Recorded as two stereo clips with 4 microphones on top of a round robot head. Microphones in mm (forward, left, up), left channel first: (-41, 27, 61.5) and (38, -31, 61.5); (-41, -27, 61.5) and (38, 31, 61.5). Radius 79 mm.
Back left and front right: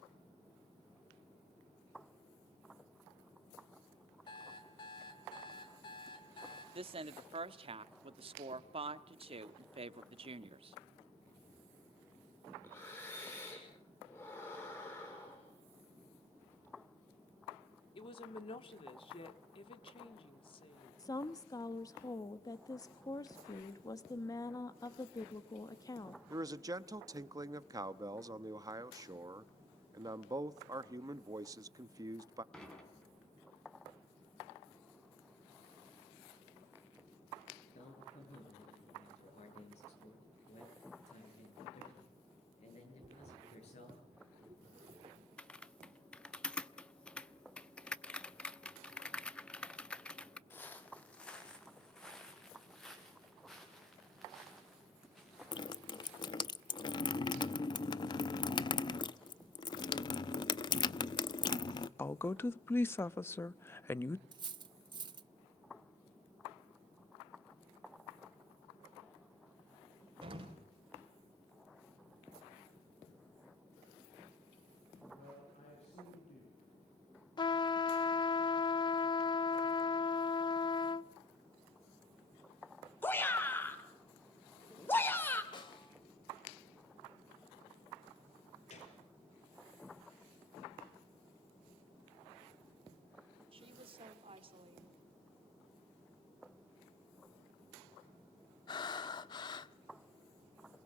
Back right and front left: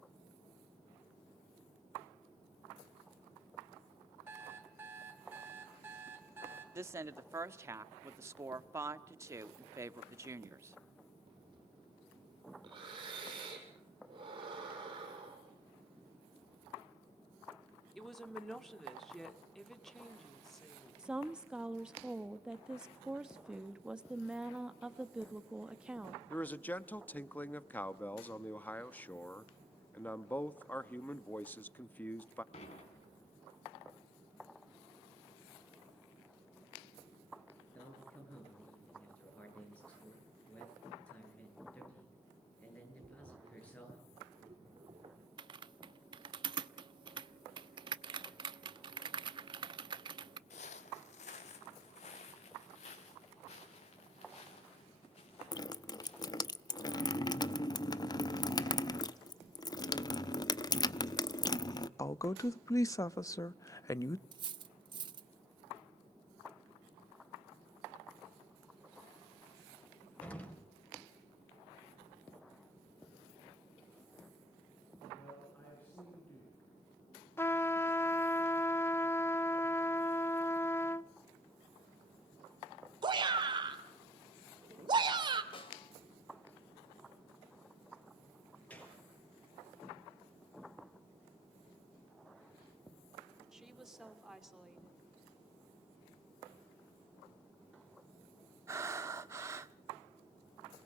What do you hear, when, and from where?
4.3 s an alarm clock: 105° left, 3 m
6.8 s a woman speaking: 25° right, 1.1 m
11.3 s breathing: 80° left, 5.5 m
17.9 s a woman speaking: 130° left, 2 m
21.0 s a woman speaking: 115° left, 1.0 m
26.3 s a man speaking: 75° right, 0.8 m
32.5 s dishes clattering: 130° right, 4.5 m
37.8 s a man speaking: 140° left, 10 m
43.0 s a splash: straight ahead, 1.7 m
45.4 s typing on a keyboard: 65° left, 0.7 m
50.5 s footsteps: 145° right, 1.2 m; by 56.5 s 125° right, 7 m
55.5 s dripping: 175° left, 0.8 m
62.0 s a woman speaking: 170° right, 0.6 m
64.3 s cutlery clinking: straight ahead, 0.8 m
70.2 s an explosion: 70° right, 4.5 m
75.1 s a man speaking: 145° left, 9 m
77.4 s a trumpet: 155° left, 0.8 m
83.0 s a shout: 75° left, 2.5 m
85.5 s a snare drum: 175° right, 3.5 m
88.7 s a gunshot: 140° left, 4 m
93.5 s a woman speaking: 50° right, 2.5 m
98.7 s breathing: 100° left, 0.7 m